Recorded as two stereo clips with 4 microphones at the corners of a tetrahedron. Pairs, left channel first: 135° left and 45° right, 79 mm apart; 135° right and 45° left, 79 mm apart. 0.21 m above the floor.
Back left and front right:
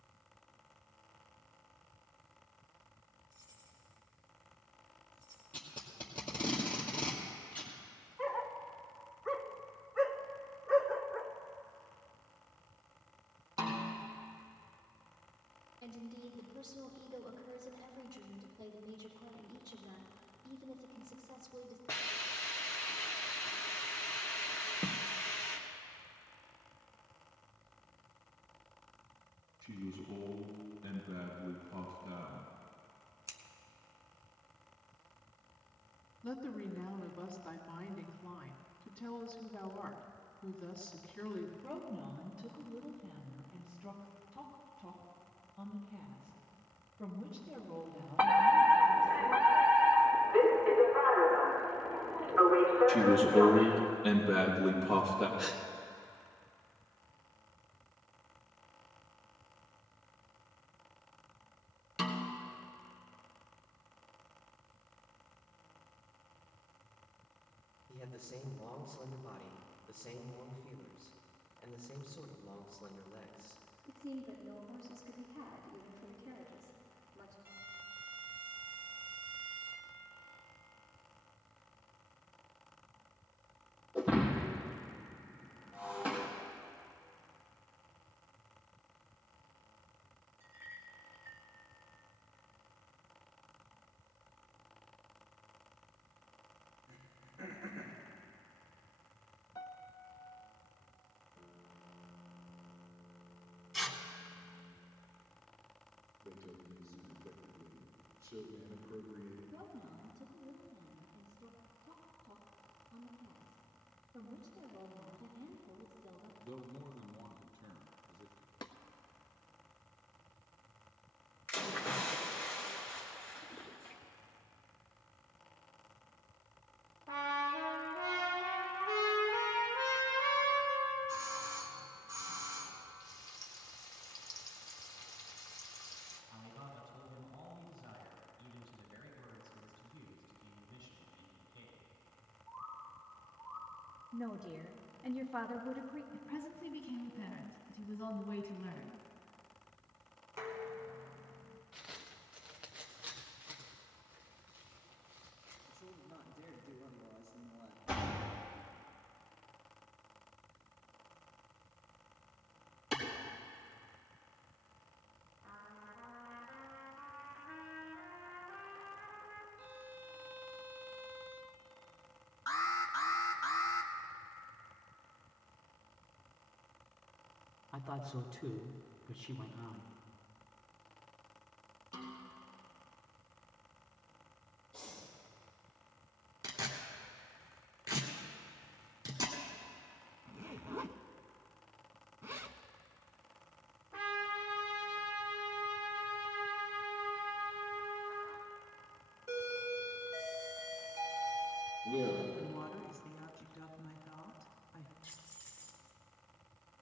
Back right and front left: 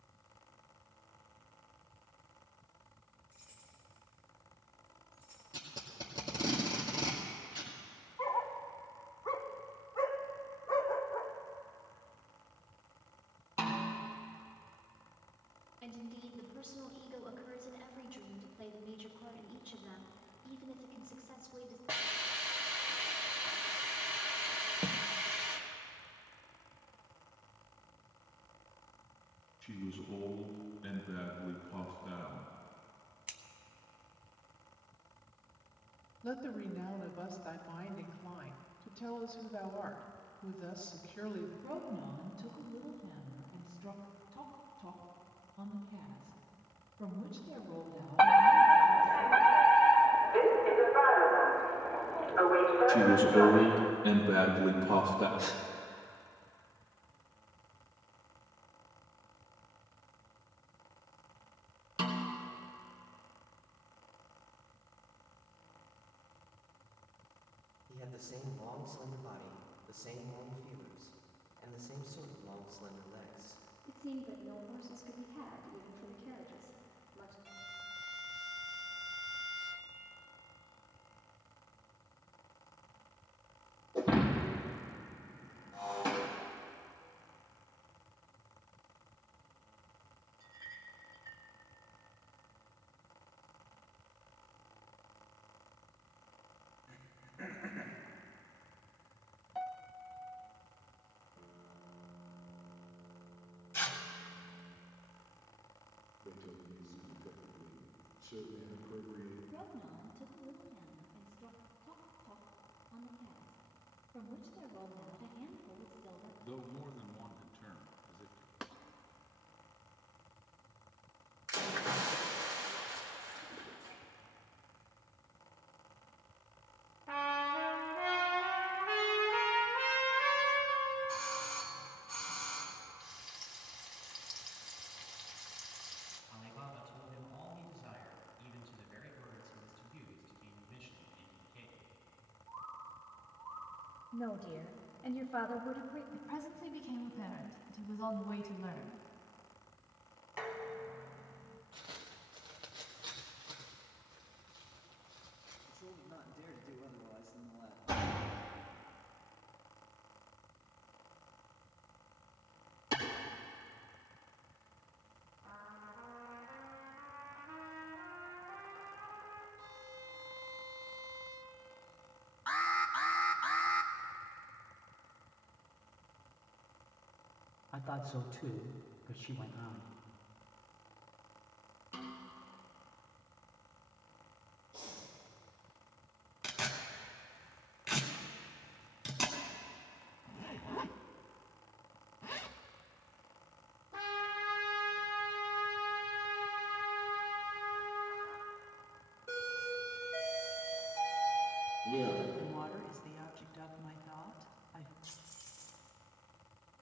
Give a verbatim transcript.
And indeed, the personal ego occurs in every dream to play the major part in each of them, even if it can successfully dis- She was old and badly puffed out. Let the renown of us thy mind incline, to tell us who thou art, who thus securely Grognon took a little hammer and struck tock tock on the cask, from which there rolled out She was old and badly puffed out. He had the same long, slender body, the same long feelers, and the same sort of long, slender legs. It seemed that no horses could be had, even from carriages, much... Beethoven hissed effectively. Chopin appropriated. Grognon took a little hammer and struck tock tock on the cask, from which there rolled out a handful of silver. Though more than one could turn, as if to... Ali Baba told him all he desired, even to the very words he was to use to gain admission into the cave. No, dear, and your father would agree. It presently became apparent that he was on the way to learn. The soul did not dare to do otherwise than the left. I thought so too, but she went on. Yeah. Water is the object of my thought. I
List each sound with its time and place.
3.3 s keys jangling: 20° right, 3 m
5.5 s tape being pulled: 65° left, 2.5 m
8.2 s a dog barking: 130° right, 0.9 m
13.6 s a snare drum: 10° right, 4 m
15.8 s a woman speaking: 30° right, 3 m
21.9 s a hiss: 95° left, 1.7 m
24.8 s a snare drum: 20° left, 0.5 m
29.6 s a man speaking: 45° right, 3 m
33.3 s scissors: 25° right, 0.7 m
36.2 s a woman speaking: straight behind, 1.4 m
41.6 s a woman speaking: 35° left, 4 m
48.2 s a fire alarm: 25° right, 2 m
52.9 s a man speaking: 45° left, 4 m
55.4 s a gasp: 40° left, 1.3 m
62.0 s a snare drum: 45° left, 2.5 m
67.9 s a man speaking: 70° left, 3 m
73.8 s a woman speaking: straight ahead, 6.5 m
77.5 s a violin: 40° right, 0.7 m
84.0 s breaking glass: 25° left, 4 m
90.4 s a clink: 10° left, 1.8 m
96.9 s throat clearing: 10° right, 3.5 m
99.5 s a piano: 130° left, 0.7 m
101.4 s a piano: 15° left, 4 m
103.7 s tearing paper: 135° right, 1.2 m
106.2 s a man speaking: 5° left, 5.5 m
109.5 s a woman speaking: 15° right, 4 m
116.4 s a man speaking: 55° right, 2.5 m
118.6 s tapping: 130° left, 0.6 m
121.5 s a splash: 70° left, 3 m
127.1 s a trumpet: 10° right, 5 m
131.1 s a doorbell: 55° right, 2.5 m
133.0 s frying: 125° left, 1.2 m
136.3 s a man speaking: 35° right, 5 m
142.5 s a bird: 35° left, 2.5 m
144.1 s a woman speaking: 110° right, 1.0 m
146.1 s a woman speaking: 175° right, 1.8 m
150.4 s dishes clattering: 15° right, 1.2 m
151.7 s footsteps: 45° left, 1.3 m; by 155.6 s 20° left, 3.5 m
155.7 s a man speaking: straight ahead, 3.5 m
157.9 s a door slam: 35° left, 6 m
162.9 s a clap: 45° left, 4.5 m
165.4 s a trumpet: 20° left, 2.5 m
169.6 s a violin: 20° left, 0.6 m
172.5 s an alarm: 160° left, 1.0 m
177.7 s a man speaking: 120° right, 1.1 m
181.9 s a snare drum: 15° right, 3.5 m
184.7 s breathing: 55° left, 2.5 m
186.4 s tearing paper: 45° right, 1.8 m
190.2 s a zipper: 85° right, 0.5 m
193.9 s a trumpet: 25° left, 3.5 m
199.3 s a doorbell: 5° right, 3.5 m
202.3 s a woman speaking: 150° left, 1.6 m
205.0 s keys jangling: 165° right, 1.5 m